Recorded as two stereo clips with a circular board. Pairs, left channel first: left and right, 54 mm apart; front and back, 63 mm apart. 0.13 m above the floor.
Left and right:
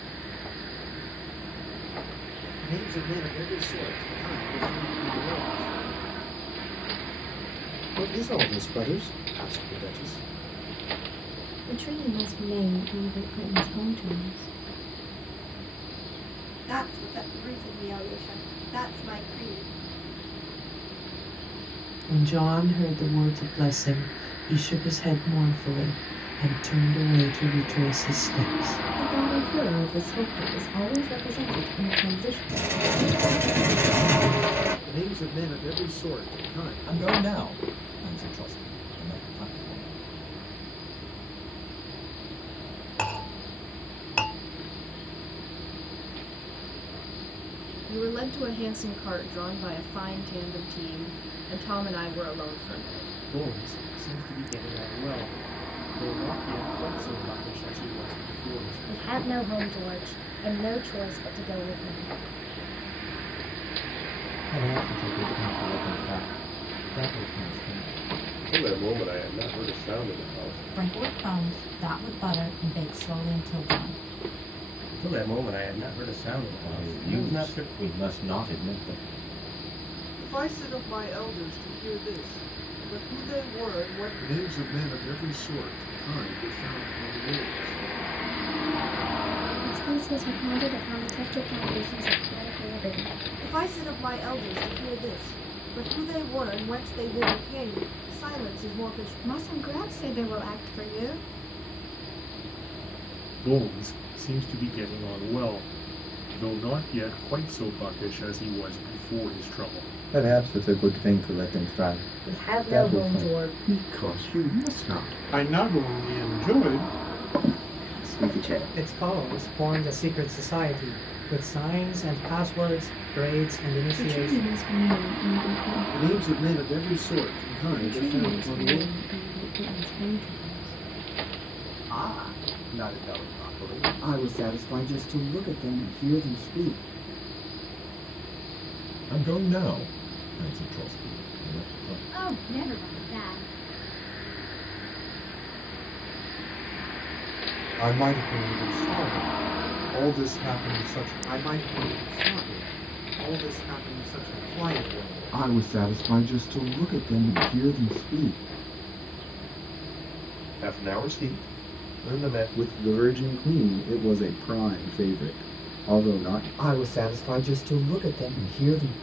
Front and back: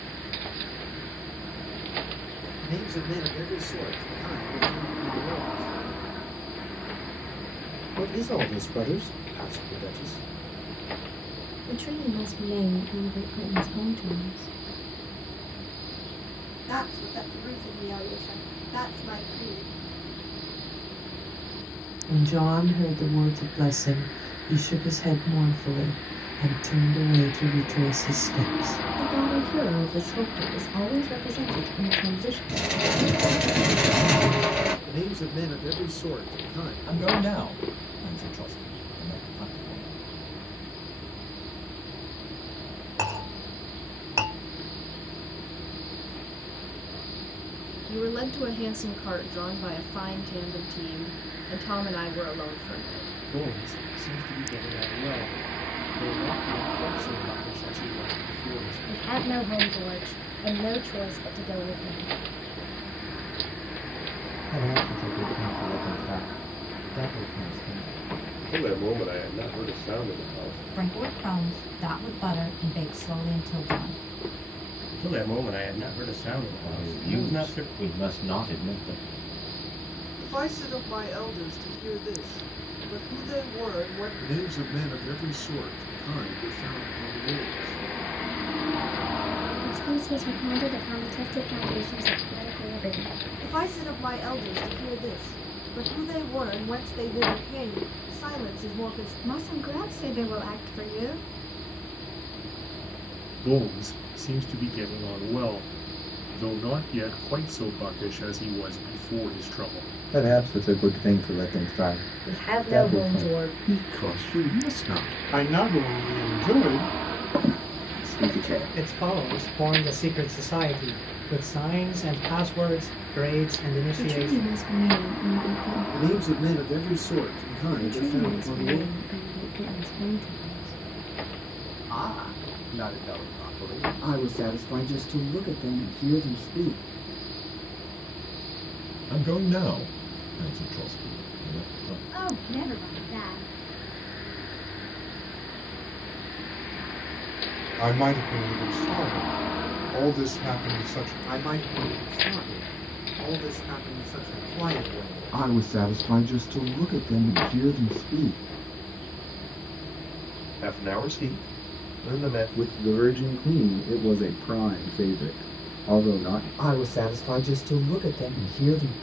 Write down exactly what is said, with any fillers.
Names of men of every sort and kind were found upon the walls. What is all this, brothers? Asked the Duchess. The treaty must be made on Great Britain's own terms. That's what's at the root of me, Alyosha. That's my creed. When John heard the words of blessing, he shook his head mournfully and turned away to retrace his steps. The god or hero of the sculptor is always represented in the transition. The names of men of every sort and kind. I'm going now, answered Trotsky, and left the platform. We were led to a handsome cart drawn by a fine tandem team, and Tom and I were alone for a minute. Boris seems to be getting on well. He'll not be quite so muckish as he was before. We have no home, George, and no choice but to go with him. I'd have to take your point to let them back. That will promise them. Until that moment, I had not heard a sound in the house. Sprinkle with crumbs, dot with butter, and bake slowly until done. Until that moment, I had not heard a sound in the house. News, master? We must not admit them. Suffice it of my elders to hear this, but who they were and what names of men of every sort and kind were found upon the walls. Its peace was founded upon the tested foundations of political liberty. Suffice it of my elders to hear this, but who they were and whence they thither came, silence is more cons- Moss and Grant say they will act for you. Bones seems to be getting on well, though not yet quite so buckish as he was before his trouble. Perhaps it's a good thing to let them try. We have no home, George. Because you must not. I not only enjoyed... Sneaky check. Its followers formed a secret society, with signs and passwords, grades, and initiations. The treaty must be made on Great Britain. The names of men of every sort and kind were found upon the wall. The treaty must be made on Great Britain's own terms. Ah, nodded Bella thoughtfully. I was satisfied just to look at them and hear them speak. I'm going now, answered Trotsky, and left the platform. Oh, never mind that. I might have been a little startled. All this happened in such a... I might have been a little startled. All this happened in such a quiet way. I was satisfied just to look at them and hear them speak. Half an hour's heat, and the met with the Virgin Queen. It was a prime favorite, although not... I was satisfied just to look at them and hear them...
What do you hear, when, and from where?
2.6 s a man speaking: 100° right, 2 m; by 5.7 s 100° left, 1.8 m
8.0 s a man speaking: 15° right, 2 m
11.7 s a woman speaking: 130° right, 1.4 m
16.7 s a woman speaking: 15° right, 3 m
22.1 s a woman speaking: 175° right, 1.8 m
29.0 s a woman speaking: 95° left, 1.7 m
32.5 s dishes clattering: 105° right, 1.6 m
34.9 s a man speaking: 70° left, 1.6 m
36.9 s a man speaking: 45° right, 3 m
43.0 s a clink: 160° left, 1.5 m
47.9 s a woman speaking: 60° right, 1.3 m
53.3 s a man speaking: 105° right, 1.2 m
58.9 s a woman speaking: 50° right, 1.2 m
64.5 s a man speaking: 65° left, 2.5 m
68.4 s a man speaking: 50° right, 2.5 m
70.8 s a woman speaking: 75° right, 3 m
74.9 s a man speaking: 90° right, 2 m
76.6 s a man speaking: 65° right, 2.5 m
80.2 s a woman speaking: 95° left, 1.7 m
84.2 s a man speaking: 70° left, 1.4 m
89.6 s a woman speaking: 85° right, 2.5 m
93.4 s a woman speaking: 40° right, 1.6 m
99.2 s a woman speaking: 140° left, 1.1 m
103.4 s a man speaking: 95° left, 1.3 m
110.1 s a man speaking: 35° right, 2 m
112.3 s a woman speaking: 85° right, 1.9 m
113.7 s a man speaking: 80° right, 1.4 m
115.3 s a man speaking: 30° left, 1.6 m
117.3 s a squeak: 160° right, 1.0 m
118.8 s a man speaking: 70° right, 2 m
124.0 s a woman speaking: 70° left, 1.2 m
125.9 s a man speaking: 25° left, 1.5 m
127.8 s a woman speaking: 35° right, 2 m
131.9 s a man speaking: 75° right, 1.6 m
134.0 s a woman speaking: 60° right, 2.0 m
139.1 s a man speaking: 70° left, 2.5 m
142.1 s a woman speaking: 40° left, 1.6 m
147.8 s a man speaking: 70° left, 2.0 m
151.2 s a man speaking: 130° right, 1.4 m
155.3 s a woman speaking: 135° right, 1.9 m
160.6 s a man speaking: 55° right, 2.5 m
162.6 s a man speaking: 40° left, 1.2 m
166.6 s a woman speaking: 5° left, 2 m